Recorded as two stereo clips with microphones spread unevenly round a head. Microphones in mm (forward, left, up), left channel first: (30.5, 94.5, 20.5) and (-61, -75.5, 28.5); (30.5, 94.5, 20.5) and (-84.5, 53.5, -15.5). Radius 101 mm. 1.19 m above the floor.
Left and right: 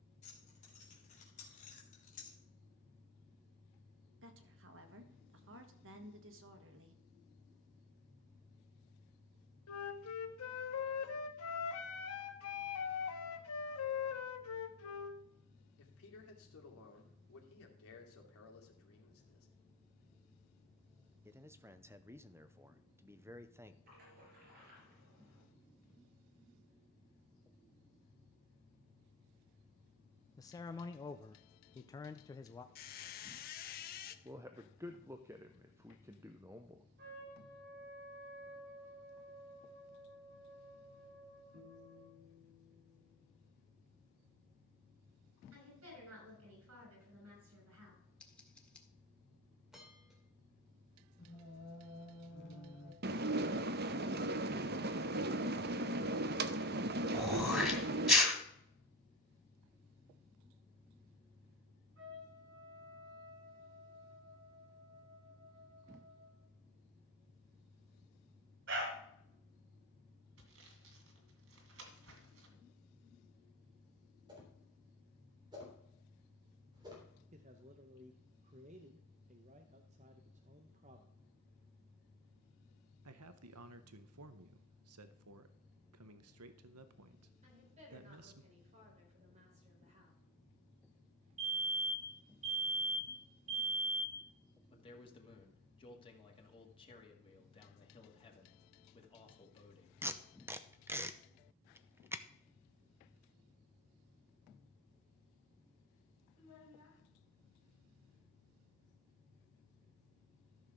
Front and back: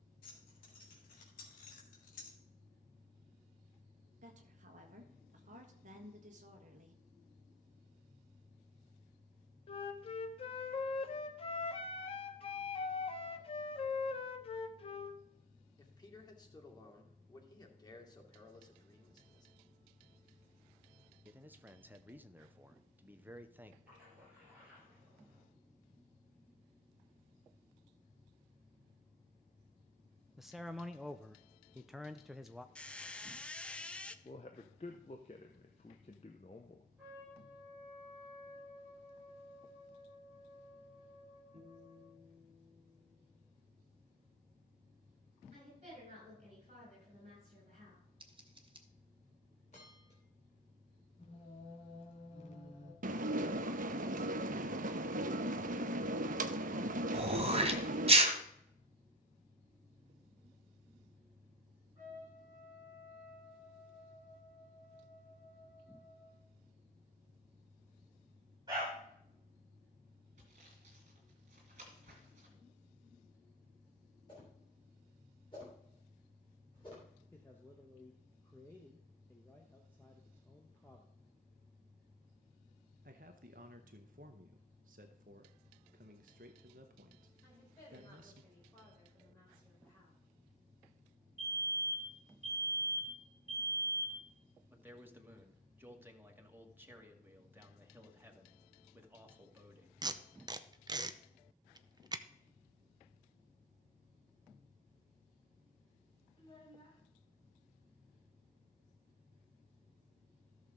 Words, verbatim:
Better, however, the heart than the disorderly. If Peter had stood alone, would he have dared so perilous a dream as this? It and his friends had reason, therefore, to be very thankful. The ceremony over, he turned to his wife. We'll have a good look at him if we can do no more. I had better not look any farther for the master of the house. It has literally created a right outside of its own product. I have the honor to inform you, said Ford, coming straight to the point. I had better that not Miss look any farther for the master of the house. But there was the moon, jolting like an old chariot wheel down the hill of heaven, with awful boding. Mama.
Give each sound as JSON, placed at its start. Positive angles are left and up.
{"t": 0.2, "sound": "keys jangling", "azimuth_deg": 5, "distance_m": 3.5}
{"t": 4.2, "sound": "a woman speaking", "azimuth_deg": -140, "distance_m": 1.5}
{"t": 9.7, "sound": "a flute", "azimuth_deg": 45, "distance_m": 1.0}
{"t": 15.8, "sound": "a man speaking", "azimuth_deg": 75, "distance_m": 2.5}
{"t": 21.2, "sound": "a man speaking", "azimuth_deg": 170, "distance_m": 0.7}
{"t": 23.9, "sound": "a splash", "azimuth_deg": -70, "distance_m": 4.5}
{"t": 30.4, "sound": "a man speaking", "azimuth_deg": 125, "distance_m": 0.6}
{"t": 32.8, "sound": "a squeak", "azimuth_deg": 75, "distance_m": 0.7}
{"t": 34.2, "sound": "a man speaking", "azimuth_deg": -40, "distance_m": 0.5}
{"t": 37.0, "sound": "a trumpet", "azimuth_deg": -75, "distance_m": 3.5}
{"t": 41.5, "sound": "a guitar", "azimuth_deg": -110, "distance_m": 3.5}
{"t": 45.5, "sound": "a woman speaking", "azimuth_deg": -95, "distance_m": 6.0}
{"t": 48.2, "sound": "scissors", "azimuth_deg": 150, "distance_m": 1.6}
{"t": 49.7, "sound": "a bell", "azimuth_deg": -30, "distance_m": 2.5}
{"t": 51.2, "sound": "singing", "azimuth_deg": 25, "distance_m": 3.0}
{"t": 53.0, "sound": "dishes clattering", "azimuth_deg": -135, "distance_m": 0.5}
{"t": 57.1, "sound": "throat clearing", "azimuth_deg": 155, "distance_m": 2.0}
{"t": 62.0, "sound": "a trumpet", "azimuth_deg": -80, "distance_m": 5.0}
{"t": 68.7, "sound": "a dog barking", "azimuth_deg": -85, "distance_m": 2.5}
{"t": 70.4, "sound": "sawing", "azimuth_deg": -100, "distance_m": 2.0}
{"t": 74.3, "sound": "a whoosh", "azimuth_deg": -50, "distance_m": 3.5}
{"t": 77.3, "sound": "a man speaking", "azimuth_deg": -60, "distance_m": 0.7}
{"t": 83.0, "sound": "a man speaking", "azimuth_deg": -125, "distance_m": 0.7}
{"t": 87.4, "sound": "a woman speaking", "azimuth_deg": -60, "distance_m": 4.5}
{"t": 91.4, "sound": "a fire alarm", "azimuth_deg": -95, "distance_m": 7.0}
{"t": 94.7, "sound": "a man speaking", "azimuth_deg": 125, "distance_m": 2.0}
{"t": 100.0, "sound": "tape being pulled", "azimuth_deg": 165, "distance_m": 0.7}
{"t": 106.3, "sound": "a child speaking", "azimuth_deg": 60, "distance_m": 3.5}